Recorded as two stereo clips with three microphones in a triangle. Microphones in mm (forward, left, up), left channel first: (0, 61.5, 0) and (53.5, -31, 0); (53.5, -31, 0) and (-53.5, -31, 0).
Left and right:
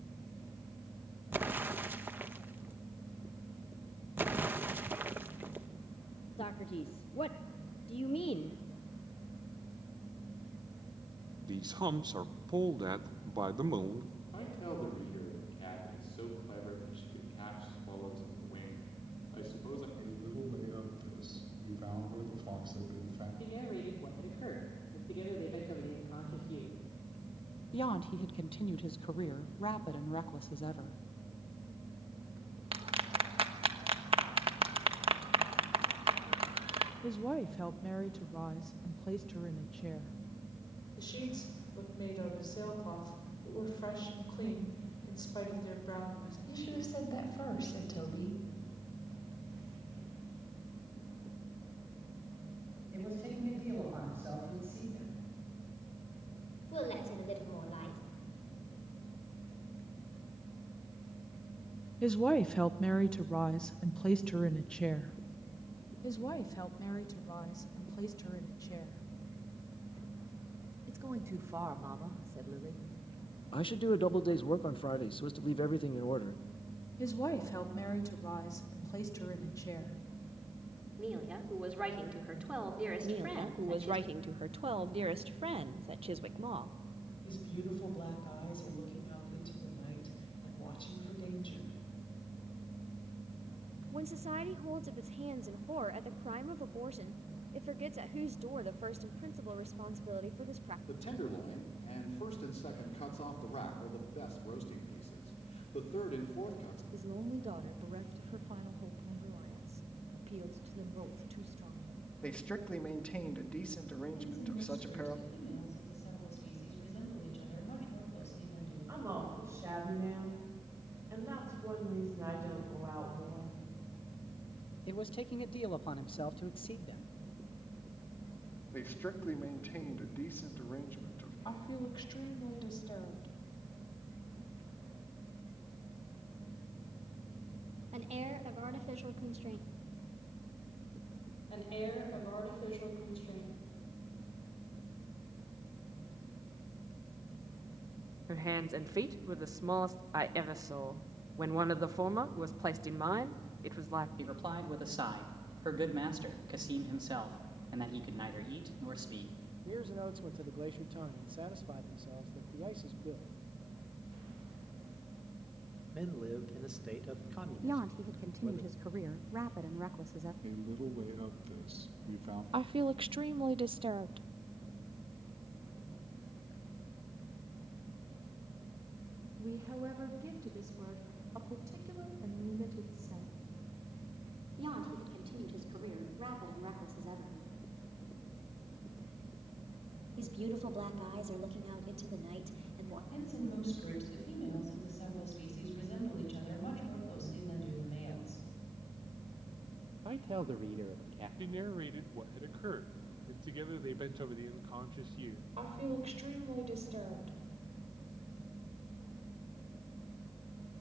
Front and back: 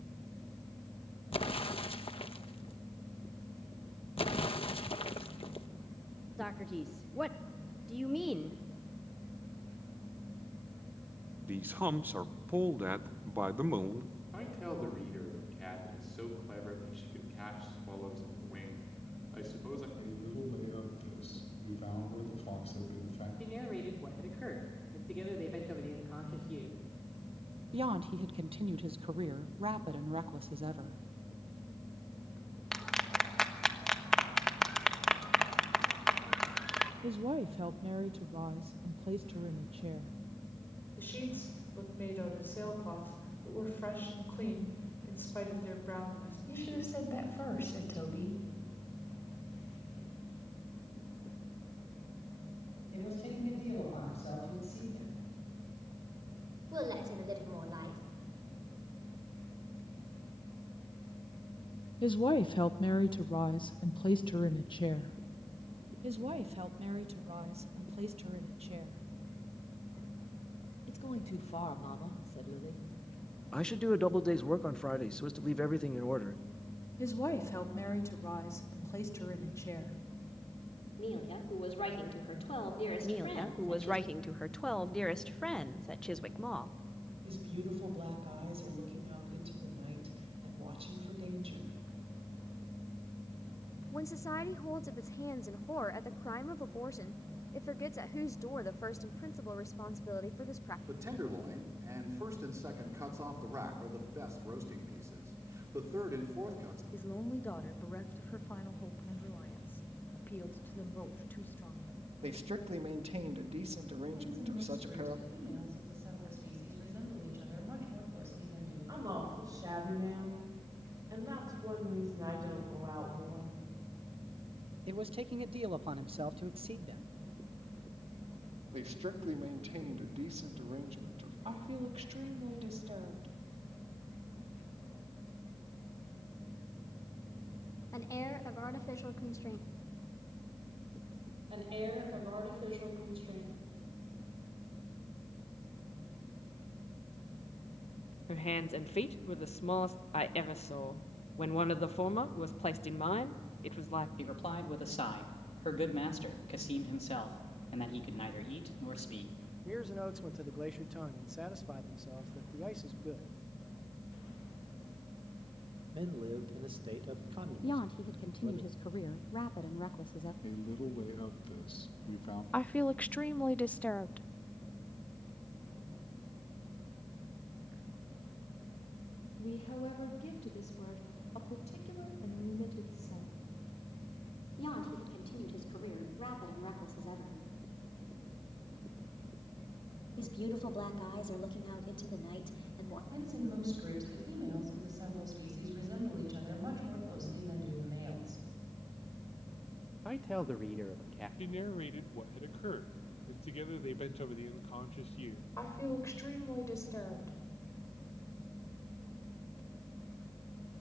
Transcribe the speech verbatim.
Socrates, what do you mean? These humps are pulled at by the moon. I tell the reader that the cat is so clever that she could catch swallows on the wing. I suppose I can... A little later of this, we found where the fox had been found. He narrated what had occurred, and together they bent over the unconscious youth. Beyond, he had continued his career, rapid and reckless as ever. His wife helped Mary to rise and placed her in a chair. The sheets looked made out of sailcloth, but were fresh and clean in spite of their brownness. You should have said that first, said Toby. It was taking a deal upon himself to deceive them. We'll let in a little more light. His wife helped Mary to rise and placed her in a chair. His wife helped Mary to rise and placed her in a chair. It's going too far, Mama, said Lily. I should do a double day's work on Friday so as to leave everything in order. His wife helped Mary to rise and placed her in a chair. Amelia, who was writing to her twelve dearest Amelia, friends, who was writing to her twelve dearest friends at Chiswick Mall. His beautiful black eyes are looking out into the night and watching for danger. When society holds up its hands in horror at the crime of abortion, it forgets at whose door the first and principal responsibility for this practice. The tenderloin and first and second cuts off the rack are the best roasting pieces. The third and fourth cuts... His lonely daughter, bereft of her final hope and reliance, appealed to them both too strongly. They strictly maintained a decent arrangement of such apparel. I'm awful shabby now, and that's one reason I don't go out more. It was taking a deal upon himself to exceed them. They strictly maintained a decent arrangement. I feel extremely disturbed. An air of artificial constraint. An air of artificial constraint. Her hands and feet were the smallest I ever saw. When one of the former was placed in mine, it was like... He replied with a sigh, her good master, Cassim himself, and that he could neither eat nor speak. Mears and Oates went to the Glacier Tongue and satisfied themselves that the ice is good. Men lived in a state of communism. Beyond, he had continued his career, rapid and reckless as ever. A little way out this, we found... I feel extremely disturbed. We, however, give to this word a particular and limited sense. Beyond, he had continued his career, rapid and reckless as ever. His beautiful black eyes are looking out into the night and what... Hence, in most groups, the females of the several species resemble each other much more closely than do the males. I tell the reader of the cat. He narrated what had occurred, and together they bent over the unconscious youth. I feel extremely disturbed.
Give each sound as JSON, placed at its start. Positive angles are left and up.
{"t": 1.3, "sound": "an explosion", "azimuth_deg": 10, "distance_m": 0.9}
{"t": 6.4, "sound": "a man speaking", "azimuth_deg": 90, "distance_m": 0.8}
{"t": 11.5, "sound": "a man speaking", "azimuth_deg": -105, "distance_m": 1.0}
{"t": 14.3, "sound": "a man speaking", "azimuth_deg": 90, "distance_m": 4.0}
{"t": 20.0, "sound": "a man speaking", "azimuth_deg": -15, "distance_m": 6.0}
{"t": 23.4, "sound": "a man speaking", "azimuth_deg": 85, "distance_m": 3.5}
{"t": 27.7, "sound": "a woman speaking", "azimuth_deg": 150, "distance_m": 1.1}
{"t": 32.7, "sound": "a clap", "azimuth_deg": -85, "distance_m": 1.2}
{"t": 37.0, "sound": "a woman speaking", "azimuth_deg": -155, "distance_m": 0.6}
{"t": 41.0, "sound": "a woman speaking", "azimuth_deg": 70, "distance_m": 5.5}
{"t": 46.5, "sound": "a woman speaking", "azimuth_deg": 70, "distance_m": 5.5}
{"t": 52.9, "sound": "a man speaking", "azimuth_deg": 10, "distance_m": 6.5}
{"t": 56.7, "sound": "a woman speaking", "azimuth_deg": 130, "distance_m": 4.5}
{"t": 62.0, "sound": "a woman speaking", "azimuth_deg": 40, "distance_m": 0.8}
{"t": 66.0, "sound": "a woman speaking", "azimuth_deg": 175, "distance_m": 1.4}
{"t": 70.9, "sound": "a woman speaking", "azimuth_deg": 5, "distance_m": 1.8}
{"t": 73.5, "sound": "a man speaking", "azimuth_deg": 80, "distance_m": 0.9}
{"t": 77.0, "sound": "a woman speaking", "azimuth_deg": 60, "distance_m": 2.5}
{"t": 81.0, "sound": "a woman speaking", "azimuth_deg": 20, "distance_m": 4.0}
{"t": 83.0, "sound": "a woman speaking", "azimuth_deg": -85, "distance_m": 1.1}
{"t": 87.2, "sound": "a woman speaking", "azimuth_deg": 155, "distance_m": 6.0}
{"t": 93.9, "sound": "a woman speaking", "azimuth_deg": -60, "distance_m": 0.8}
{"t": 100.9, "sound": "a man speaking", "azimuth_deg": 120, "distance_m": 4.0}
{"t": 106.9, "sound": "a woman speaking", "azimuth_deg": -70, "distance_m": 1.7}
{"t": 112.2, "sound": "a man speaking", "azimuth_deg": -160, "distance_m": 2.0}
{"t": 114.2, "sound": "a woman speaking", "azimuth_deg": 115, "distance_m": 9.5}
{"t": 118.9, "sound": "a woman speaking", "azimuth_deg": -125, "distance_m": 7.0}
{"t": 124.9, "sound": "a man speaking", "azimuth_deg": 155, "distance_m": 0.9}
{"t": 128.7, "sound": "a man speaking", "azimuth_deg": -170, "distance_m": 2.5}
{"t": 131.4, "sound": "a woman speaking", "azimuth_deg": 165, "distance_m": 3.0}
{"t": 137.9, "sound": "a woman speaking", "azimuth_deg": -60, "distance_m": 1.8}
{"t": 141.5, "sound": "a woman speaking", "azimuth_deg": 150, "distance_m": 7.0}
{"t": 148.3, "sound": "a woman speaking", "azimuth_deg": -5, "distance_m": 1.1}
{"t": 154.2, "sound": "a man speaking", "azimuth_deg": -15, "distance_m": 2.5}
{"t": 159.7, "sound": "a man speaking", "azimuth_deg": -95, "distance_m": 1.1}
{"t": 165.9, "sound": "a man speaking", "azimuth_deg": -140, "distance_m": 1.8}
{"t": 167.6, "sound": "a woman speaking", "azimuth_deg": -5, "distance_m": 0.5}
{"t": 170.4, "sound": "a man speaking", "azimuth_deg": -35, "distance_m": 1.4}
{"t": 172.5, "sound": "a woman speaking", "azimuth_deg": -75, "distance_m": 0.5}
{"t": 179.4, "sound": "a woman speaking", "azimuth_deg": 0, "distance_m": 2.0}
{"t": 184.6, "sound": "a woman speaking", "azimuth_deg": -30, "distance_m": 4.0}
{"t": 190.2, "sound": "a woman speaking", "azimuth_deg": -40, "distance_m": 3.0}
{"t": 193.1, "sound": "a woman speaking", "azimuth_deg": 125, "distance_m": 8.5}
{"t": 200.1, "sound": "a man speaking", "azimuth_deg": -90, "distance_m": 0.7}
{"t": 201.4, "sound": "a man speaking", "azimuth_deg": -15, "distance_m": 1.0}
{"t": 205.6, "sound": "a woman speaking", "azimuth_deg": -60, "distance_m": 5.0}